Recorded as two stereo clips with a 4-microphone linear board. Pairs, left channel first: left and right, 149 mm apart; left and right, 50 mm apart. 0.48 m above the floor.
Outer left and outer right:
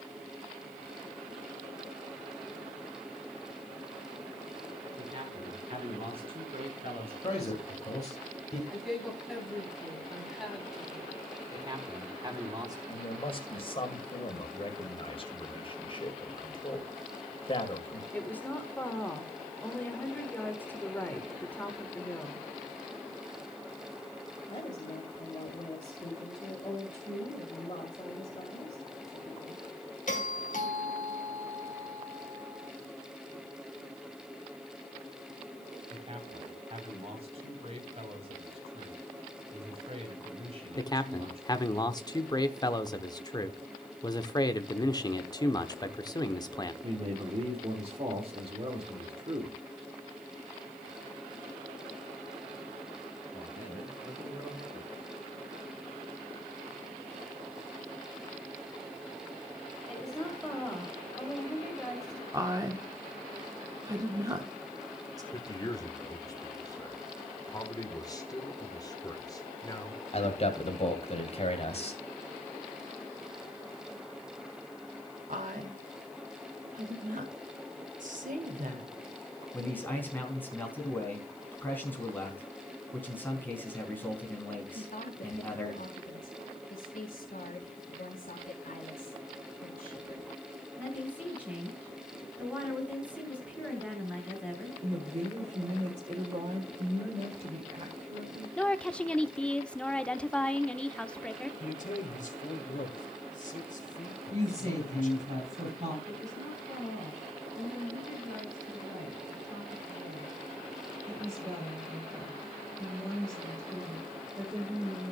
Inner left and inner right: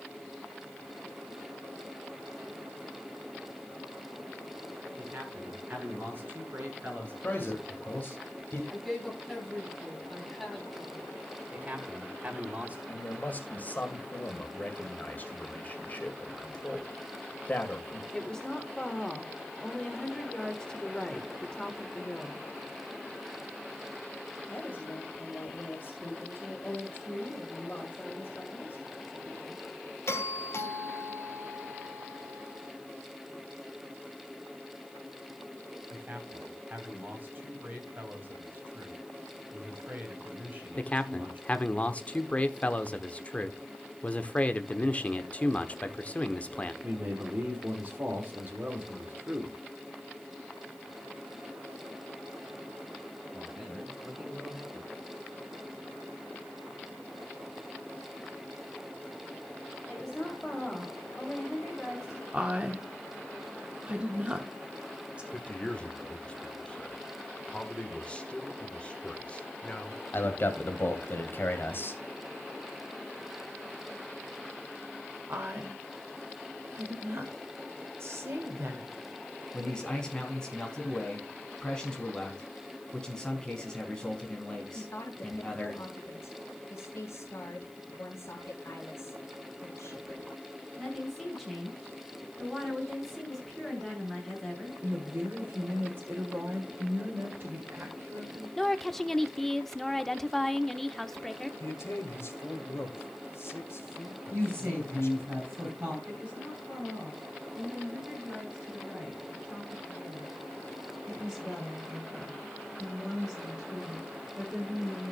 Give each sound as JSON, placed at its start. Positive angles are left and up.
{"t": 5.0, "sound": "a man speaking", "side_deg": -40, "distance_m": 4.5}
{"t": 7.2, "sound": "a man speaking", "side_deg": 30, "distance_m": 3.0}
{"t": 8.7, "sound": "a woman speaking", "side_deg": 0, "distance_m": 3.5}
{"t": 11.5, "sound": "a man speaking", "side_deg": -25, "distance_m": 2.5}
{"t": 12.9, "sound": "a man speaking", "side_deg": 40, "distance_m": 2.0}
{"t": 18.1, "sound": "a woman speaking", "side_deg": 15, "distance_m": 1.4}
{"t": 24.5, "sound": "a woman speaking", "side_deg": 30, "distance_m": 2.5}
{"t": 30.1, "sound": "a doorbell", "side_deg": 60, "distance_m": 2.5}
{"t": 35.9, "sound": "a man speaking", "side_deg": -40, "distance_m": 3.5}
{"t": 40.8, "sound": "a man speaking", "side_deg": 30, "distance_m": 0.9}
{"t": 46.8, "sound": "a man speaking", "side_deg": -40, "distance_m": 1.7}
{"t": 53.3, "sound": "a man speaking", "side_deg": -15, "distance_m": 4.5}
{"t": 59.9, "sound": "a woman speaking", "side_deg": 0, "distance_m": 2.5}
{"t": 62.3, "sound": "a woman speaking", "side_deg": -25, "distance_m": 1.1}
{"t": 65.3, "sound": "a man speaking", "side_deg": 25, "distance_m": 1.3}
{"t": 70.1, "sound": "a man speaking", "side_deg": 45, "distance_m": 2.0}
{"t": 75.3, "sound": "a woman speaking", "side_deg": -60, "distance_m": 1.6}
{"t": 79.5, "sound": "a man speaking", "side_deg": 15, "distance_m": 3.5}
{"t": 84.8, "sound": "a woman speaking", "side_deg": 70, "distance_m": 2.5}
{"t": 90.8, "sound": "a woman speaking", "side_deg": -10, "distance_m": 6.5}
{"t": 94.8, "sound": "a woman speaking", "side_deg": -40, "distance_m": 2.0}
{"t": 98.6, "sound": "a woman speaking", "side_deg": 10, "distance_m": 0.7}
{"t": 101.6, "sound": "a man speaking", "side_deg": 60, "distance_m": 1.9}
{"t": 104.3, "sound": "a woman speaking", "side_deg": -45, "distance_m": 8.0}
{"t": 106.0, "sound": "a woman speaking", "side_deg": -25, "distance_m": 8.0}
{"t": 111.1, "sound": "a woman speaking", "side_deg": -20, "distance_m": 8.5}